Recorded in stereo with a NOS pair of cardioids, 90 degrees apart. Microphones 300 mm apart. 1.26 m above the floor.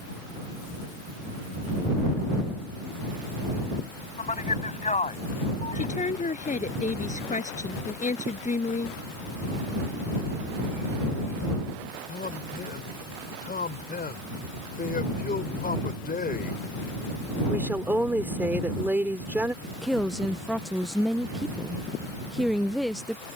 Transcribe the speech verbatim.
Somebody get this guy. She turned her head at Davy's question and answered dreamily, Tom Penn, Tom Penn, they have killed Papa Day. We shall only say that Lady Jennifer kills and throttles many people. Hearing this, the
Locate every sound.
4.2 s a man speaking: 25° left
5.8 s a woman speaking: 25° left
12.1 s a man speaking: 30° left
17.5 s a woman speaking: 5° right
19.6 s a woman speaking: straight ahead